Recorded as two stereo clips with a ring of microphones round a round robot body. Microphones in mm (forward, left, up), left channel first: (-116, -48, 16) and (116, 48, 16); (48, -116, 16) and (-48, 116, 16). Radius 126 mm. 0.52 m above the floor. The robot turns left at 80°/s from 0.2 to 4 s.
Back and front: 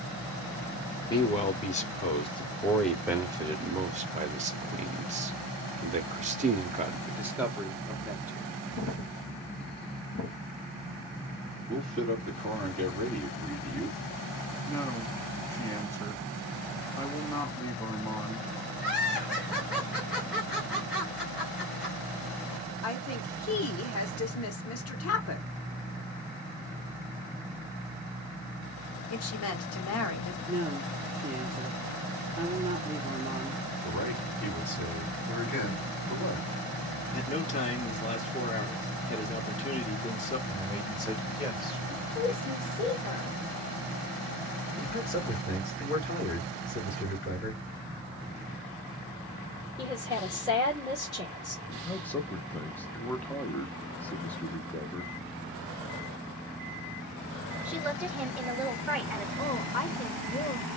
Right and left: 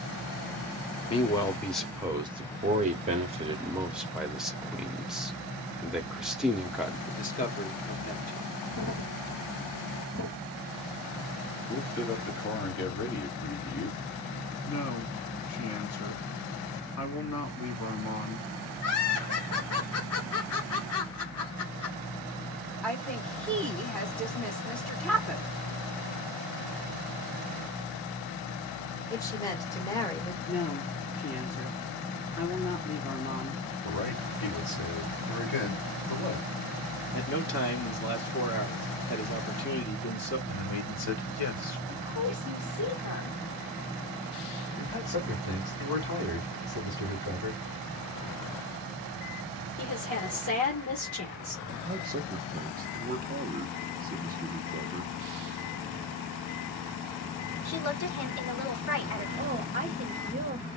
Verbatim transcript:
It may well be supposed that Borri benefited most by this acquaintance, and that Christina got the discovery of Neptune. "We'll fit up the car and get ready," agreed you. "No," she answered. "I will not leave Armand." "I think he has dismissed Mister Tappan." If she meant to marry Mister "No," she answered. "I will not leave Armand." "The right," he would say, or again, "the left." At no time these last four hours had his opportunity been so the maiden said yes. "Of course you see her." "We've had supper, thanks, and we're tired," said Mister Hoopdriver. "He has had a sad mischance." "We've had supper, thanks, and we're tired," said Mister Hoopdriver. She looked at him in a little fright, added, "Oh, I think you..."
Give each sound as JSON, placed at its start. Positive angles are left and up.
{"t": 1.1, "sound": "a man speaking", "azimuth_deg": -100, "distance_m": 0.7}
{"t": 7.1, "sound": "a man speaking", "azimuth_deg": -55, "distance_m": 0.8}
{"t": 8.7, "sound": "a crack", "azimuth_deg": -110, "distance_m": 2.5}
{"t": 11.7, "sound": "a man speaking", "azimuth_deg": -70, "distance_m": 1.7}
{"t": 14.6, "sound": "a man speaking", "azimuth_deg": -75, "distance_m": 2.5}
{"t": 18.8, "sound": "laughter", "azimuth_deg": -65, "distance_m": 1.8}
{"t": 22.8, "sound": "a woman speaking", "azimuth_deg": -155, "distance_m": 1.4}
{"t": 29.1, "sound": "a woman speaking", "azimuth_deg": -140, "distance_m": 1.3}
{"t": 30.4, "sound": "a man speaking", "azimuth_deg": -50, "distance_m": 1.6}
{"t": 33.8, "sound": "a man speaking", "azimuth_deg": -105, "distance_m": 2.5}
{"t": 37.1, "sound": "a man speaking", "azimuth_deg": -100, "distance_m": 1.5}
{"t": 40.5, "sound": "a man speaking", "azimuth_deg": -85, "distance_m": 1.6}
{"t": 41.9, "sound": "a woman speaking", "azimuth_deg": -95, "distance_m": 2.5}
{"t": 44.8, "sound": "a man speaking", "azimuth_deg": -105, "distance_m": 3.0}
{"t": 49.8, "sound": "a woman speaking", "azimuth_deg": -85, "distance_m": 1.4}
{"t": 51.7, "sound": "a man speaking", "azimuth_deg": 125, "distance_m": 0.7}
{"t": 57.6, "sound": "a woman speaking", "azimuth_deg": -60, "distance_m": 1.5}
{"t": 59.4, "sound": "a woman speaking", "azimuth_deg": 160, "distance_m": 0.8}